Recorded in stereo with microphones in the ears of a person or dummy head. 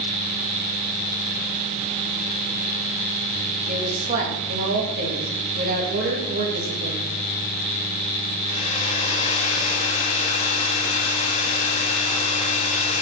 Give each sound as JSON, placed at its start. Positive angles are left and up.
{"t": 3.7, "sound": "a woman speaking", "side_deg": -50, "distance_m": 3.0}
{"t": 8.5, "sound": "a hair dryer", "side_deg": 40, "distance_m": 2.0}